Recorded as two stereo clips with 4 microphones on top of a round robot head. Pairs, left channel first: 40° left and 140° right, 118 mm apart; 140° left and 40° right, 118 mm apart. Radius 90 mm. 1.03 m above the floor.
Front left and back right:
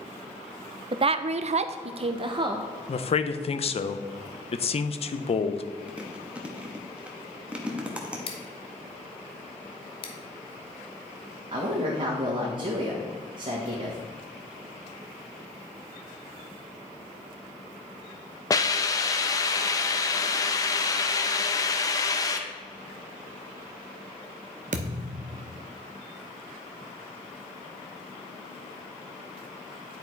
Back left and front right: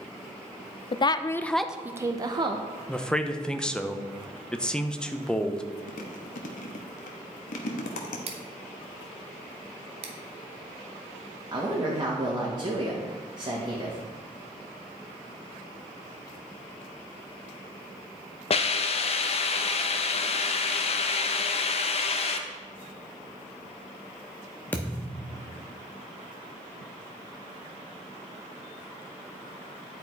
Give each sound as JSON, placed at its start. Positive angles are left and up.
{"t": 0.9, "sound": "a woman speaking", "azimuth_deg": 180, "distance_m": 0.5}
{"t": 2.9, "sound": "a man speaking", "azimuth_deg": 60, "distance_m": 0.7}
{"t": 5.9, "sound": "chewing", "azimuth_deg": 140, "distance_m": 1.0}
{"t": 8.3, "sound": "scissors", "azimuth_deg": -5, "distance_m": 1.1}
{"t": 11.5, "sound": "a woman speaking", "azimuth_deg": -95, "distance_m": 1.5}
{"t": 18.5, "sound": "a hiss", "azimuth_deg": 100, "distance_m": 0.7}
{"t": 24.7, "sound": "a thud", "azimuth_deg": -145, "distance_m": 0.5}